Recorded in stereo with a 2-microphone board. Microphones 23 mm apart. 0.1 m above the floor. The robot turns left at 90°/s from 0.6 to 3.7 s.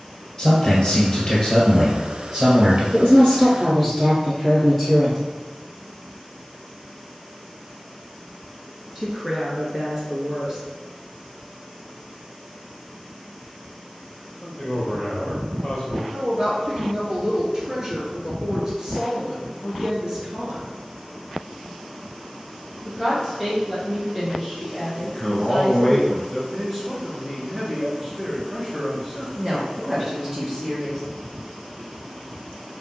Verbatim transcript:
Something seemed to tick suddenly, somewhere deep. It was my stepfather's death that drove me to it. Too crap, but that's the worst. Something over an hour, possibly. How about picking up a little treasure from the hoards of Solomon or Genghis Khan? For God's sake, let me finish, she added. A long way from the... It's sort of the heavy atmospheric pressure on the sun. No, the question was too serious.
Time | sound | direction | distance
0.4 | a man speaking | 130° left | 1.5 m
2.9 | a woman speaking | 85° left | 1.7 m
8.9 | a woman speaking | 20° right (ahead or behind) | 1.2 m
14.4 | a man speaking | 45° left (ahead or behind) | 1.7 m
16.1 | a woman speaking | 30° right (ahead or behind) | 1.4 m
22.9 | a woman speaking | 15° left (ahead or behind) | 1.7 m
25.0 | a man speaking | 25° left (ahead or behind) | 1.2 m
26.5 | a man speaking | 5° left (ahead or behind) | 1.1 m
29.4 | a woman speaking | centre (ahead or behind) | 1.1 m